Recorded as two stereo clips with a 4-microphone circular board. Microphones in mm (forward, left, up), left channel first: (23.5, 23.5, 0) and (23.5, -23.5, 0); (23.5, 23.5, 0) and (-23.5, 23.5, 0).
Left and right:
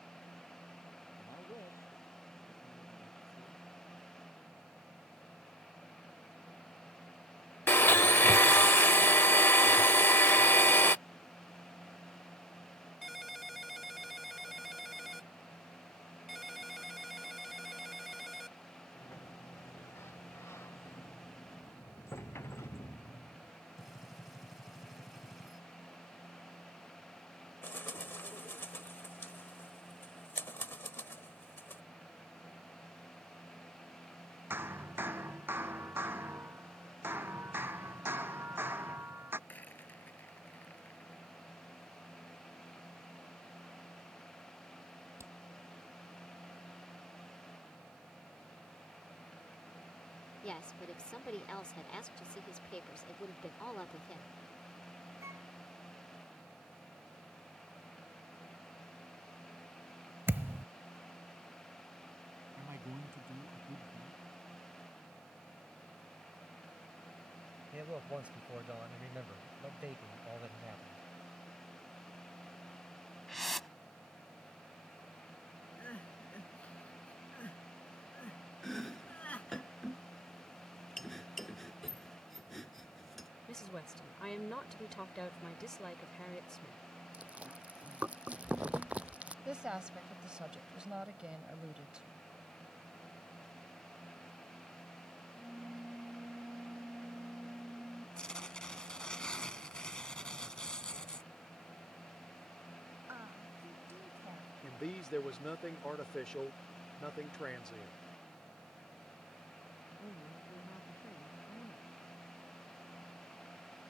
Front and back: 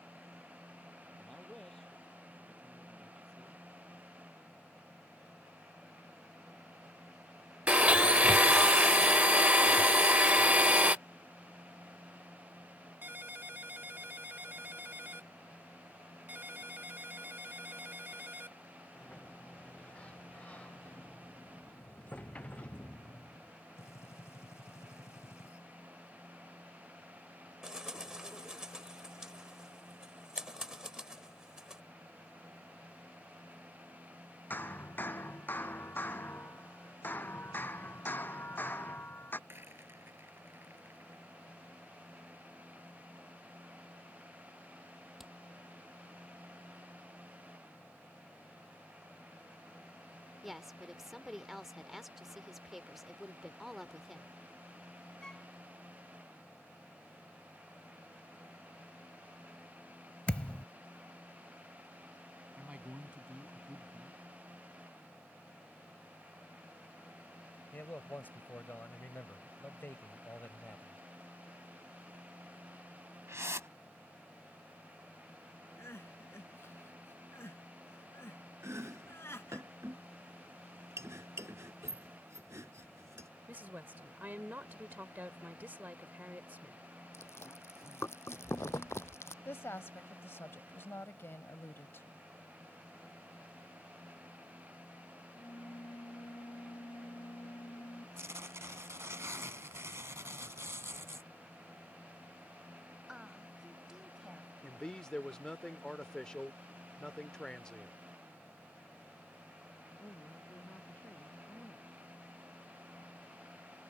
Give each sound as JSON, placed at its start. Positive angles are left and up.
{"t": 1.2, "sound": "a man speaking", "azimuth_deg": 80}
{"t": 7.7, "sound": "a blender", "azimuth_deg": 120}
{"t": 13.0, "sound": "a ringtone", "azimuth_deg": -175}
{"t": 18.9, "sound": "a sliding door", "azimuth_deg": 65}
{"t": 23.8, "sound": "a gunshot", "azimuth_deg": -5}
{"t": 27.6, "sound": "a bird", "azimuth_deg": 105}
{"t": 34.5, "sound": "hammering", "azimuth_deg": -50}
{"t": 39.5, "sound": "a rattle", "azimuth_deg": 140}
{"t": 45.2, "sound": "hammering", "azimuth_deg": -95}
{"t": 50.4, "sound": "a woman speaking", "azimuth_deg": 100}
{"t": 55.2, "sound": "a flute", "azimuth_deg": -75}
{"t": 60.3, "sound": "a thud", "azimuth_deg": -60}
{"t": 62.6, "sound": "a man speaking", "azimuth_deg": -120}
{"t": 67.7, "sound": "a man speaking", "azimuth_deg": -35}
{"t": 73.3, "sound": "a whoosh", "azimuth_deg": 175}
{"t": 75.8, "sound": "crying", "azimuth_deg": 30}
{"t": 78.6, "sound": "chopping", "azimuth_deg": 175}
{"t": 83.5, "sound": "a woman speaking", "azimuth_deg": 165}
{"t": 87.1, "sound": "chewing", "azimuth_deg": -30}
{"t": 89.5, "sound": "a woman speaking", "azimuth_deg": -20}
{"t": 95.3, "sound": "a flute", "azimuth_deg": -25}
{"t": 98.2, "sound": "tearing paper", "azimuth_deg": 160}
{"t": 103.1, "sound": "a woman speaking", "azimuth_deg": -100}
{"t": 104.6, "sound": "a man speaking", "azimuth_deg": 35}
{"t": 110.0, "sound": "a woman speaking", "azimuth_deg": 50}